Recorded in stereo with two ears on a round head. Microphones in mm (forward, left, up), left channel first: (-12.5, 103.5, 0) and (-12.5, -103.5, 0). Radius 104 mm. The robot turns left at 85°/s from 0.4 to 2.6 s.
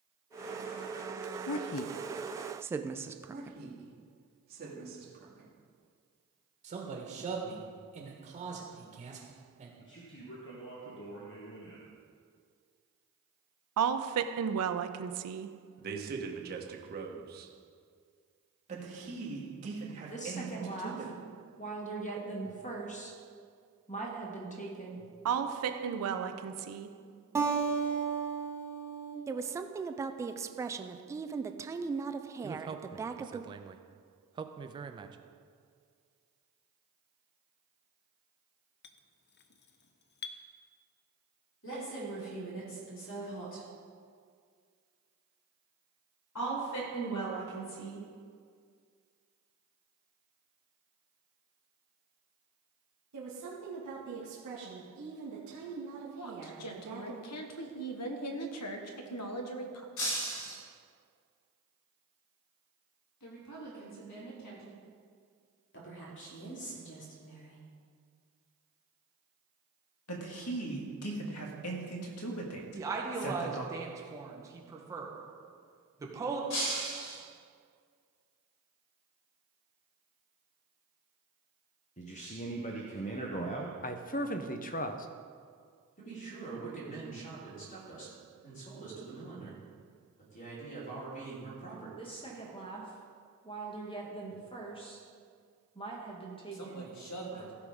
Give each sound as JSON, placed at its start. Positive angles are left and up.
{"t": 1.5, "sound": "a woman speaking", "side_deg": 85, "distance_m": 0.5}
{"t": 3.3, "sound": "a woman speaking", "side_deg": -40, "distance_m": 3.0}
{"t": 6.6, "sound": "a man speaking", "side_deg": -35, "distance_m": 1.6}
{"t": 9.8, "sound": "a man speaking", "side_deg": 55, "distance_m": 1.5}
{"t": 13.8, "sound": "a woman speaking", "side_deg": -70, "distance_m": 0.8}
{"t": 15.8, "sound": "a man speaking", "side_deg": -45, "distance_m": 1.3}
{"t": 18.7, "sound": "a man speaking", "side_deg": -30, "distance_m": 3.0}
{"t": 20.1, "sound": "a woman speaking", "side_deg": 35, "distance_m": 1.8}
{"t": 25.2, "sound": "a woman speaking", "side_deg": -70, "distance_m": 0.9}
{"t": 27.4, "sound": "a guitar", "side_deg": -10, "distance_m": 1.7}
{"t": 29.3, "sound": "a woman speaking", "side_deg": -15, "distance_m": 0.6}
{"t": 32.4, "sound": "a man speaking", "side_deg": -20, "distance_m": 0.6}
{"t": 38.8, "sound": "a clink", "side_deg": 50, "distance_m": 0.6}
{"t": 41.6, "sound": "a woman speaking", "side_deg": 55, "distance_m": 4.0}
{"t": 46.4, "sound": "a woman speaking", "side_deg": 85, "distance_m": 4.5}
{"t": 53.1, "sound": "a woman speaking", "side_deg": -85, "distance_m": 2.0}
{"t": 56.2, "sound": "a woman speaking", "side_deg": 75, "distance_m": 1.2}
{"t": 60.0, "sound": "breaking glass", "side_deg": 65, "distance_m": 3.0}
{"t": 63.2, "sound": "a woman speaking", "side_deg": 85, "distance_m": 3.0}
{"t": 65.7, "sound": "a woman speaking", "side_deg": 50, "distance_m": 2.5}
{"t": 70.1, "sound": "a man speaking", "side_deg": 75, "distance_m": 1.9}
{"t": 72.7, "sound": "a woman speaking", "side_deg": -15, "distance_m": 1.5}
{"t": 76.5, "sound": "breaking glass", "side_deg": 80, "distance_m": 3.5}
{"t": 82.0, "sound": "a man speaking", "side_deg": 35, "distance_m": 0.9}
{"t": 83.8, "sound": "a man speaking", "side_deg": 35, "distance_m": 0.7}
{"t": 86.0, "sound": "a man speaking", "side_deg": 35, "distance_m": 3.0}
{"t": 92.0, "sound": "a woman speaking", "side_deg": 25, "distance_m": 1.9}
{"t": 96.5, "sound": "a man speaking", "side_deg": 80, "distance_m": 2.0}